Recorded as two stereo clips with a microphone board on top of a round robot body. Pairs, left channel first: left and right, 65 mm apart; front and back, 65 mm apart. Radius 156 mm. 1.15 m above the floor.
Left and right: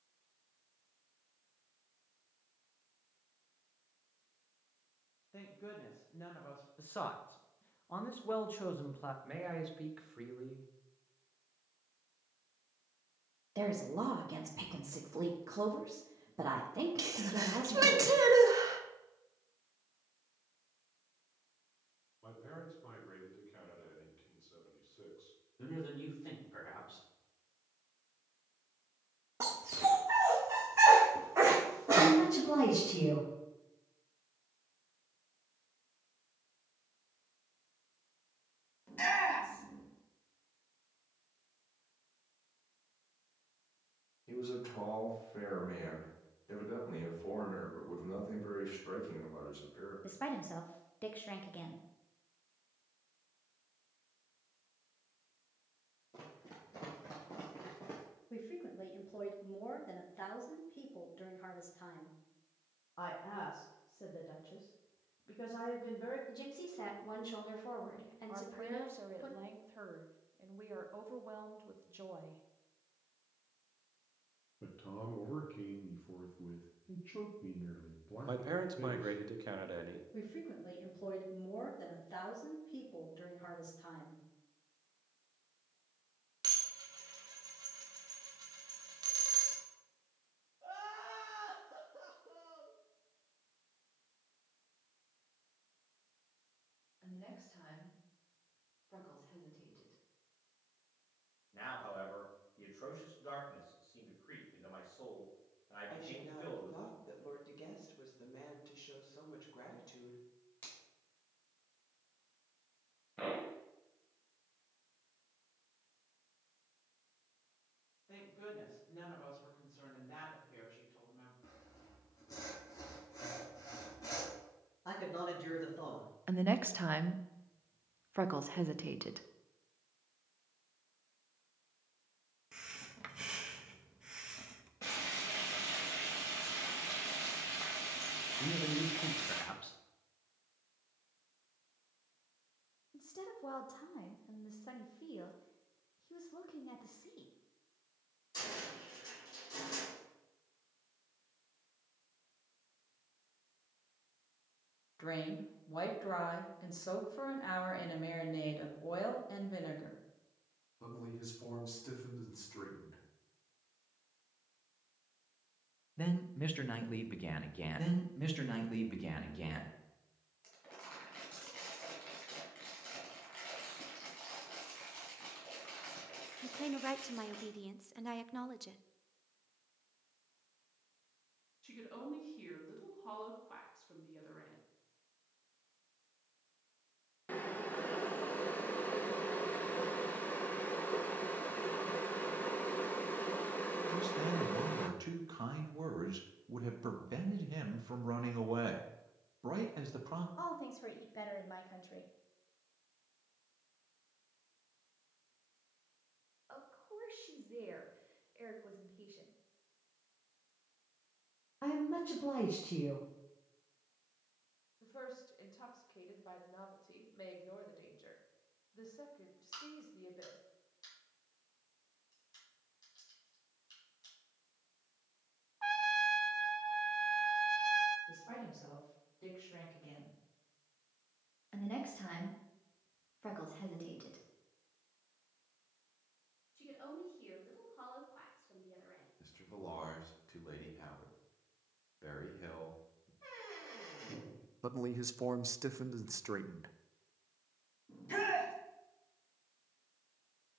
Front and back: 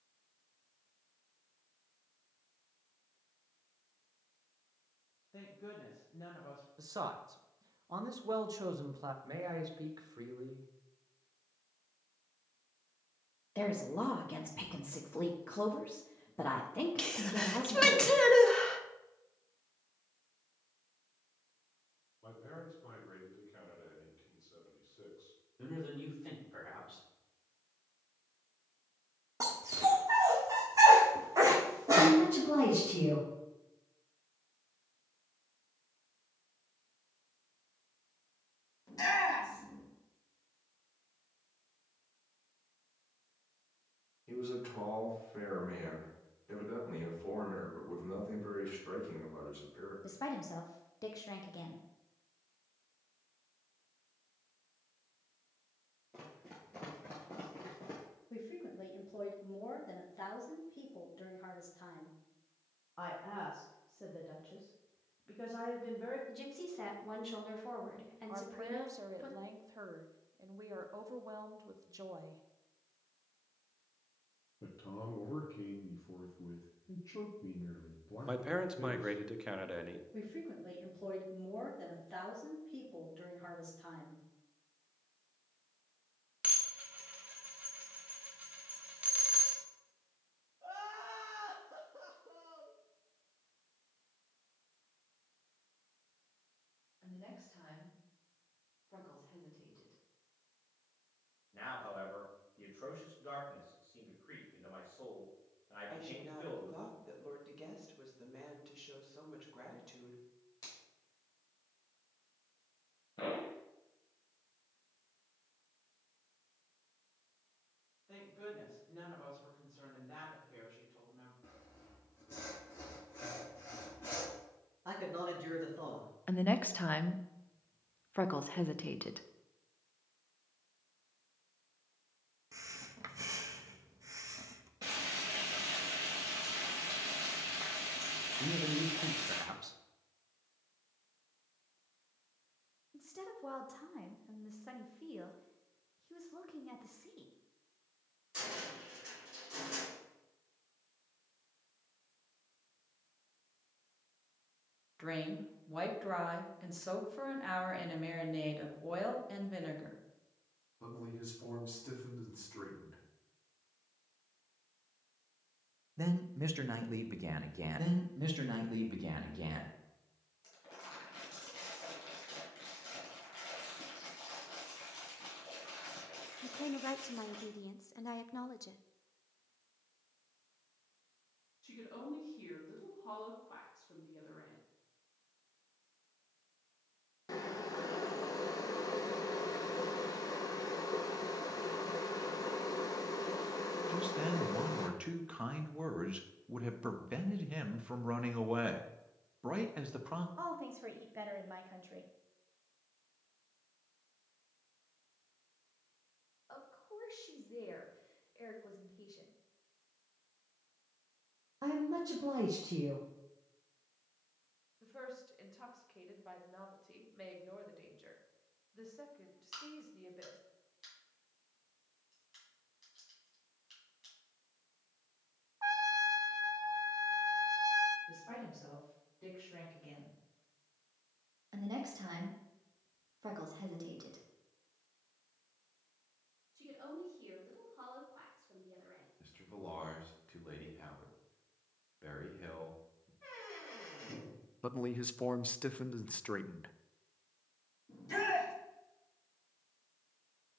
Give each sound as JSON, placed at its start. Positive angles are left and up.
{"t": 5.3, "sound": "a woman speaking", "azimuth_deg": 40, "distance_m": 0.7}
{"t": 6.8, "sound": "a man speaking", "azimuth_deg": 155, "distance_m": 0.6}
{"t": 9.2, "sound": "a man speaking", "azimuth_deg": -170, "distance_m": 1.2}
{"t": 13.6, "sound": "a woman speaking", "azimuth_deg": -55, "distance_m": 1.0}
{"t": 17.0, "sound": "a sneeze", "azimuth_deg": -75, "distance_m": 1.3}
{"t": 22.2, "sound": "a man speaking", "azimuth_deg": 40, "distance_m": 3.5}
{"t": 25.6, "sound": "a man speaking", "azimuth_deg": 85, "distance_m": 3.5}
{"t": 29.4, "sound": "a dog barking", "azimuth_deg": -145, "distance_m": 1.0}
{"t": 31.9, "sound": "a woman speaking", "azimuth_deg": 60, "distance_m": 2.5}
{"t": 38.9, "sound": "a shout", "azimuth_deg": 30, "distance_m": 3.0}
{"t": 44.3, "sound": "a man speaking", "azimuth_deg": 70, "distance_m": 4.0}
{"t": 50.0, "sound": "a woman speaking", "azimuth_deg": 30, "distance_m": 0.8}
{"t": 56.1, "sound": "running footsteps", "azimuth_deg": 100, "distance_m": 1.4}
{"t": 58.3, "sound": "a woman speaking", "azimuth_deg": 35, "distance_m": 1.9}
{"t": 63.0, "sound": "a woman speaking", "azimuth_deg": 80, "distance_m": 1.3}
{"t": 66.3, "sound": "a woman speaking", "azimuth_deg": 90, "distance_m": 2.5}
{"t": 68.3, "sound": "a woman speaking", "azimuth_deg": -145, "distance_m": 0.7}
{"t": 74.6, "sound": "a man speaking", "azimuth_deg": 35, "distance_m": 1.2}
{"t": 78.3, "sound": "a man speaking", "azimuth_deg": -100, "distance_m": 0.8}
{"t": 80.1, "sound": "a woman speaking", "azimuth_deg": 80, "distance_m": 3.5}
{"t": 86.4, "sound": "dishes clattering", "azimuth_deg": -110, "distance_m": 0.5}
{"t": 90.6, "sound": "crying", "azimuth_deg": -145, "distance_m": 0.7}
{"t": 97.0, "sound": "a woman speaking", "azimuth_deg": 30, "distance_m": 3.0}
{"t": 101.5, "sound": "a man speaking", "azimuth_deg": 60, "distance_m": 2.5}
{"t": 105.9, "sound": "a woman speaking", "azimuth_deg": 95, "distance_m": 2.5}
{"t": 110.6, "sound": "a finger snap", "azimuth_deg": 35, "distance_m": 4.0}
{"t": 113.2, "sound": "a pop", "azimuth_deg": 15, "distance_m": 1.4}
{"t": 118.1, "sound": "a woman speaking", "azimuth_deg": 85, "distance_m": 3.5}
{"t": 121.4, "sound": "sawing", "azimuth_deg": 60, "distance_m": 1.0}
{"t": 124.8, "sound": "a man speaking", "azimuth_deg": 125, "distance_m": 2.0}
{"t": 126.3, "sound": "a woman speaking", "azimuth_deg": -50, "distance_m": 0.7}
{"t": 132.5, "sound": "breathing", "azimuth_deg": -165, "distance_m": 0.8}
{"t": 134.8, "sound": "frying", "azimuth_deg": 145, "distance_m": 1.0}
{"t": 138.4, "sound": "a man speaking", "azimuth_deg": 160, "distance_m": 0.8}
{"t": 142.9, "sound": "a woman speaking", "azimuth_deg": 90, "distance_m": 0.7}
{"t": 148.3, "sound": "a cupboard door", "azimuth_deg": 105, "distance_m": 2.5}
{"t": 155.0, "sound": "a woman speaking", "azimuth_deg": 90, "distance_m": 1.4}
{"t": 160.8, "sound": "a man speaking", "azimuth_deg": 65, "distance_m": 3.0}
{"t": 166.0, "sound": "a man speaking", "azimuth_deg": 150, "distance_m": 0.7}
{"t": 167.8, "sound": "a man speaking", "azimuth_deg": 180, "distance_m": 1.0}
{"t": 170.4, "sound": "crumpling", "azimuth_deg": 25, "distance_m": 3.0}
{"t": 176.4, "sound": "a woman speaking", "azimuth_deg": 0, "distance_m": 0.6}
{"t": 181.6, "sound": "a woman speaking", "azimuth_deg": 10, "distance_m": 1.8}
{"t": 187.3, "sound": "boiling", "azimuth_deg": 25, "distance_m": 0.7}
{"t": 193.9, "sound": "a man speaking", "azimuth_deg": -105, "distance_m": 0.6}
{"t": 200.4, "sound": "a woman speaking", "azimuth_deg": 125, "distance_m": 0.7}
{"t": 206.5, "sound": "a woman speaking", "azimuth_deg": -25, "distance_m": 1.6}
{"t": 211.6, "sound": "a woman speaking", "azimuth_deg": 155, "distance_m": 0.7}
{"t": 214.8, "sound": "a woman speaking", "azimuth_deg": 90, "distance_m": 1.5}
{"t": 219.5, "sound": "a crack", "azimuth_deg": 95, "distance_m": 3.5}
{"t": 225.6, "sound": "a trumpet", "azimuth_deg": 175, "distance_m": 0.8}
{"t": 228.1, "sound": "a woman speaking", "azimuth_deg": 65, "distance_m": 3.5}
{"t": 231.5, "sound": "a woman speaking", "azimuth_deg": 160, "distance_m": 1.3}
{"t": 236.6, "sound": "a woman speaking", "azimuth_deg": 150, "distance_m": 2.0}
{"t": 239.2, "sound": "a man speaking", "azimuth_deg": 65, "distance_m": 1.4}
{"t": 243.2, "sound": "a squeak", "azimuth_deg": 65, "distance_m": 4.0}
{"t": 244.6, "sound": "a man speaking", "azimuth_deg": -65, "distance_m": 0.5}
{"t": 247.9, "sound": "a shout", "azimuth_deg": 30, "distance_m": 4.0}